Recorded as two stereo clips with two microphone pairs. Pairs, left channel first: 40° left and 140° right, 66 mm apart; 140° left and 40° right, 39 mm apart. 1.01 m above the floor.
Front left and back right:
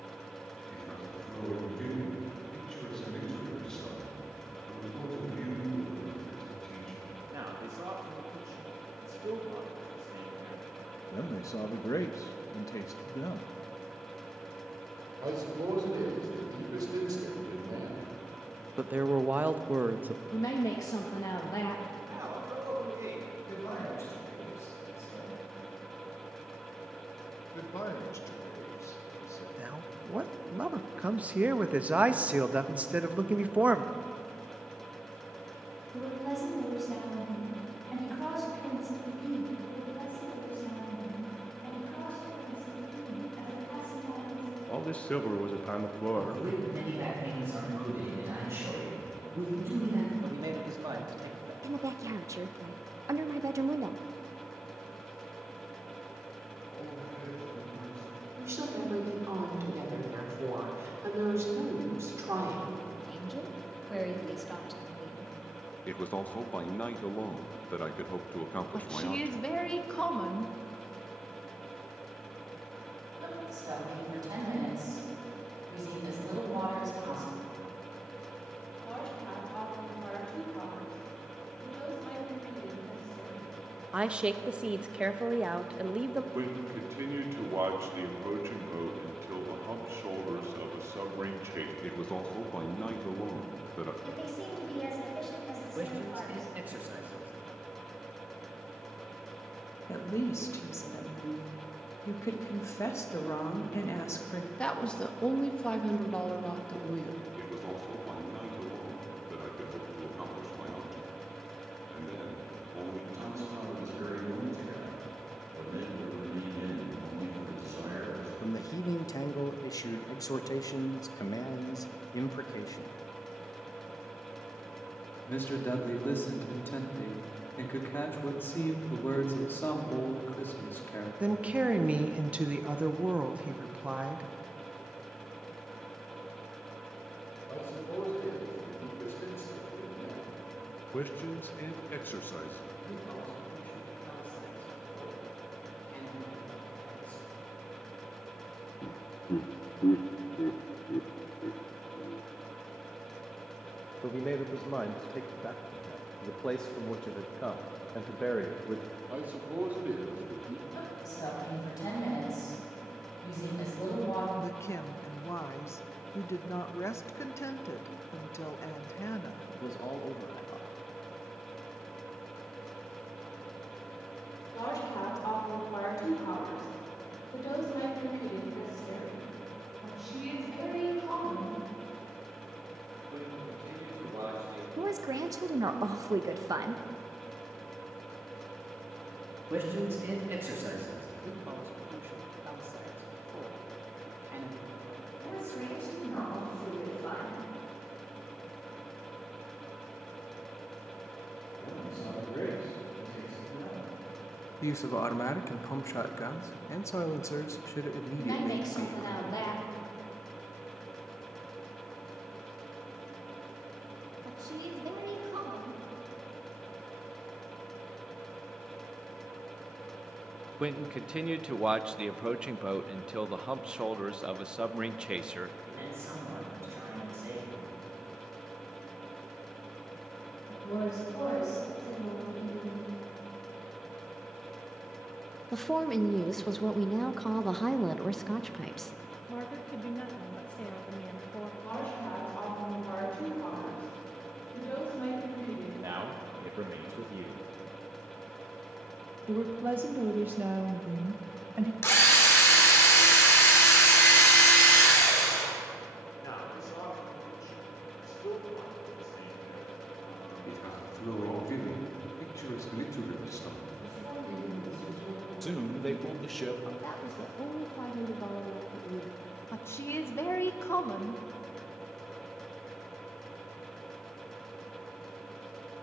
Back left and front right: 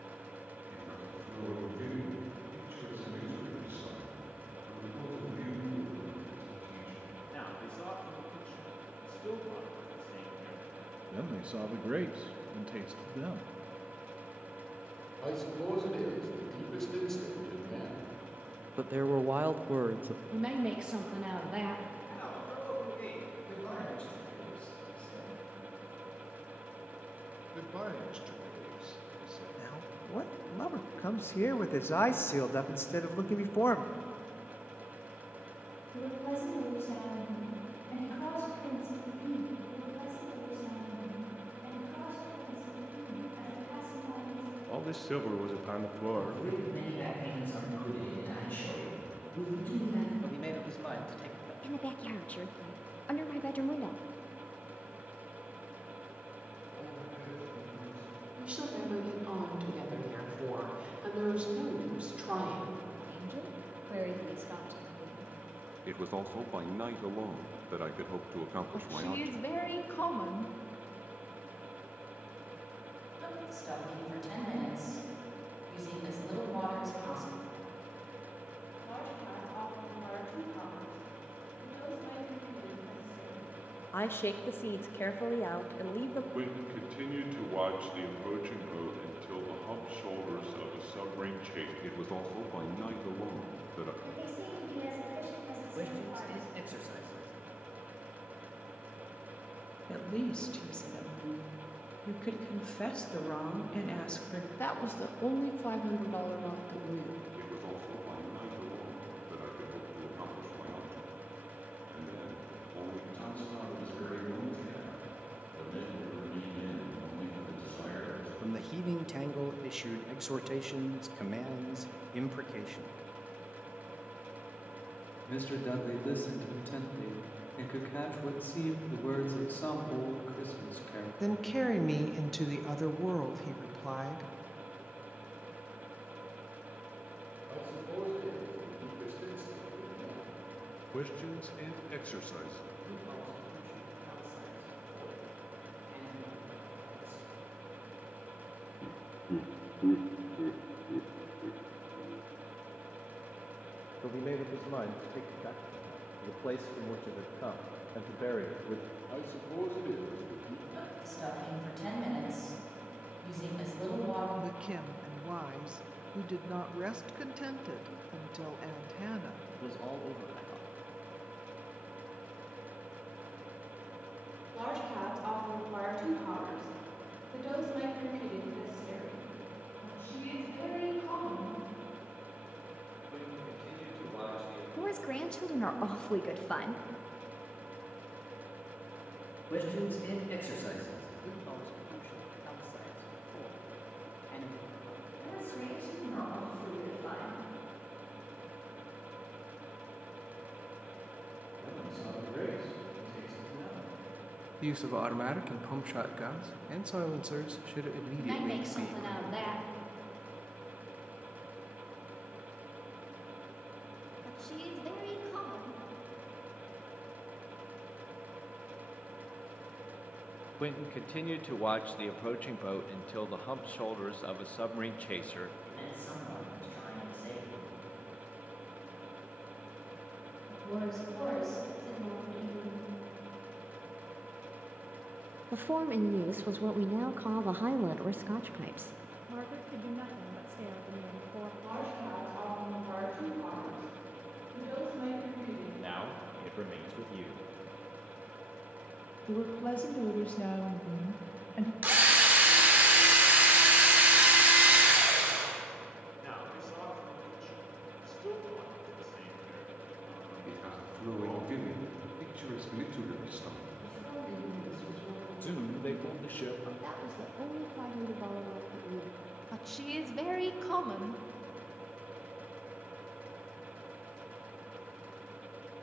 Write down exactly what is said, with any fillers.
If at the floor review, each was an instrument assigned, a report of view of the latest teaching. Now they saw from the picture, and still thought it was the same character. Then they saw the grapes, and tasted them. I suppose it is the deepest instinct in man. But there were wild words of, "We may make something out of that." Now, probably goodbye, Mister Graves, he said. Goodbye, Mister Graves, he said. Now, what lover comes here with his eyes sealed up instead of looking before him? There were pleasant words now and then, and across the prince of the deep, there were pleasant words now and then, and across the prince of the deep, as they passed by his... All this silver was upon the floor. A great many bad things are included in it, I assure you. Will you do me that? It'll be made of this fine to take the... In the backyard, sure thing. Under my bedroom window. We shall never get on together, therefore, and there's no use trying. Angel? queried Lestat. It was also by night alone that I could hope to accomplish my object. She is very common. Soaking for ten minutes, using as little water as possible. Large pots often require two pots. The dose might be repeated if necessary. I shake the seeds carefully out and leave them. We continued to watch the approaching boat until the humped shoulders of a submarine chafed. It was also by night alone that I... Yet they seem to be as efficient as the questions and exercises. At least, he said, you could confess the wrong and ask for... That was the only five hundred dollar note that we... It was also by night alone that I could hope to accomplish my object. And then, only Tom saw it was very room together, but men would remain men only for the desire. From the heaving tangle issued exhortations, commands, imprecations. Mister Dudley listened intently and could catch what seemed the words of some old Christmas carol. Then carry me into the other world, he replied. I suppose it is the deepest instinct in man. Questions and exercises. But we made up his mind to take it back to him, to the place from which it had come, and to bury it with him. I suppose it is the deep. Soaking for ten minutes, using as little water. The Kim and Wise, who did not rest contented until Aunt Hannah was all over, I thought. Large cats often require two powders. The dose might be repeated if necessary. But she is very common. We continued to watch the... Laura's grandchildren are awfully good fun. Questions and exercises. Good policy, punctual, outsides, full, and... Laura's grandchildren are awfully good fun. Then we saw the grapes and tasted them. The use of automatic and pump shotguns and silencers should immediately... You might make something out of that. She is very common. Quentin continued to watch the approaching boat until the humped shoulders of a submarine chaser... Then someone was trying to save him. The forest, forest, said Monkey. The form in use was what we now call the Highland or Scotch pipes. Margaret could do nothing but sail them in for... Large cats often require two potters. The dose might be repeated. Now, it remains with you. There were pleasant odors now and then, and... Now, they saw from the picture, still thought it was the same character. If at the floor viewing, pictures glittered some. Soon they pulled the ship. That was the only five hundred dollar note that we... But she is very common.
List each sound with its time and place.
0.7 s a man speaking: 40° right, 5.5 m
7.3 s a man speaking: 170° right, 1.3 m
11.1 s a man speaking: 15° left, 0.6 m
15.2 s a man speaking: 140° right, 3.5 m
18.8 s a man speaking: 80° right, 0.5 m
20.3 s a woman speaking: 20° left, 1.0 m
22.1 s a man speaking: 175° right, 3.5 m
23.5 s a man speaking: 80° left, 7 m
27.5 s a man speaking: 20° left, 1.4 m
29.6 s a man speaking: 150° left, 0.7 m
35.9 s a woman speaking: 130° left, 7 m
39.6 s a woman speaking: 10° right, 6 m
44.7 s a man speaking: 55° left, 0.7 m
46.1 s a man speaking: 175° right, 7.5 m
50.2 s a man speaking: 155° right, 1.6 m
51.6 s a woman speaking: 175° right, 0.5 m
56.7 s a man speaking: 90° left, 5.5 m
58.4 s a woman speaking: 95° right, 2.5 m
62.9 s a woman speaking: 50° right, 1.9 m
65.9 s a man speaking: 20° right, 0.6 m
68.7 s a woman speaking: 120° left, 1.1 m
73.2 s a woman speaking: 130° right, 7 m
78.8 s a woman speaking: 120° left, 4.5 m
83.9 s a woman speaking: 145° left, 0.8 m
86.3 s a man speaking: 95° right, 1.7 m
91.8 s a man speaking: 105° left, 0.9 m
94.0 s a woman speaking: 40° right, 4.5 m
95.8 s a man speaking: 80° right, 1.8 m
99.9 s a woman speaking: 80° left, 1.4 m
104.6 s a woman speaking: 115° left, 1.3 m
107.4 s a man speaking: 50° right, 2 m
113.1 s a man speaking: 170° right, 6 m
118.4 s a man speaking: 35° left, 0.6 m
125.3 s a man speaking: 100° left, 1.7 m
131.2 s a woman speaking: 140° right, 0.7 m
137.5 s a man speaking: 10° right, 4 m
140.9 s a man speaking: 95° left, 0.8 m
142.8 s a man speaking: 25° right, 4.5 m
148.8 s laughter: 85° left, 0.5 m
154.0 s a man speaking: 120° left, 0.7 m
159.1 s a man speaking: 160° left, 1.9 m
160.8 s a woman speaking: 55° left, 5.5 m
164.4 s a woman speaking: 15° left, 0.6 m
169.5 s a man speaking: 70° left, 0.8 m
174.5 s a woman speaking: 25° left, 4 m
179.8 s a woman speaking: 135° left, 6 m
183.1 s a man speaking: 130° right, 6 m
184.8 s a woman speaking: 155° right, 0.7 m
189.5 s a man speaking: 170° left, 2 m
191.2 s a man speaking: 170° left, 1.9 m
195.2 s a woman speaking: 90° left, 6.5 m
201.6 s a man speaking: 55° left, 2.5 m
204.6 s a man speaking: 15° left, 0.8 m
208.2 s a woman speaking: 40° left, 2 m
214.2 s a woman speaking: 145° right, 2 m
220.6 s a man speaking: 150° left, 0.5 m
225.7 s a man speaking: 175° left, 5 m
230.5 s a woman speaking: 60° left, 7 m
235.5 s a woman speaking: 40° right, 0.6 m
239.3 s a woman speaking: 25° right, 0.7 m
241.6 s a woman speaking: 15° right, 3.5 m
245.8 s a man speaking: 110° right, 0.9 m
249.3 s a woman speaking: 170° left, 0.8 m
251.8 s a drill: 5° right, 2.5 m
256.2 s a man speaking: 60° left, 2.5 m
260.4 s a man speaking: 10° left, 1.8 m
263.8 s a woman speaking: 160° right, 6.5 m
265.4 s a man speaking: 130° left, 1.2 m
266.8 s a woman speaking: 5° left, 0.9 m
269.5 s a woman speaking: 55° left, 0.9 m